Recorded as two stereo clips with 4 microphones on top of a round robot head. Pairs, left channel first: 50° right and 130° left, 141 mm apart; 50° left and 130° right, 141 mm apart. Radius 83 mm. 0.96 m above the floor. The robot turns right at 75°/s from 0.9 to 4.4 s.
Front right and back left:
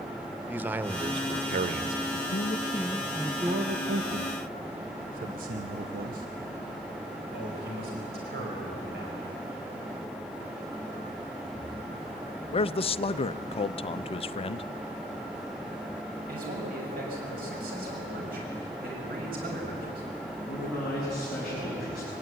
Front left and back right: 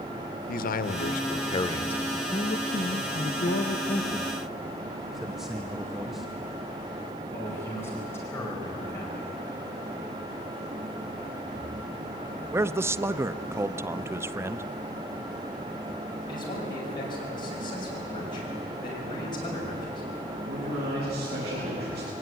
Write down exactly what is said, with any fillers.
These islanders were caravans. Said the same little voice. Where's the sluggard? Called Tom to his friend. It's one of the effects of the successful purge. It breeds other things. Organized special interest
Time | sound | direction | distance
0.5 | a man speaking | 55° left | 0.8 m
2.3 | a man speaking | 15° right | 0.9 m
7.3 | a man speaking | 125° left | 4.5 m
12.5 | a man speaking | 65° right | 0.6 m
16.3 | a man speaking | 110° left | 7 m
20.5 | a man speaking | 140° right | 6 m